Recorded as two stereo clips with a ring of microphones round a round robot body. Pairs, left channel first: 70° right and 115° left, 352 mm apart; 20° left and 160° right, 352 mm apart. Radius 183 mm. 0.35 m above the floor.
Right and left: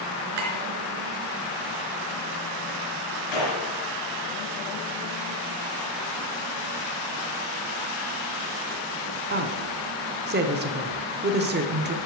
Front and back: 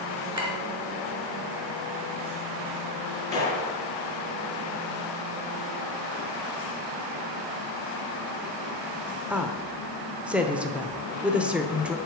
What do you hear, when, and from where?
0.3 s a clink: 125° left, 3.5 m
3.3 s a gunshot: 60° right, 4 m
9.3 s a woman speaking: 120° left, 0.9 m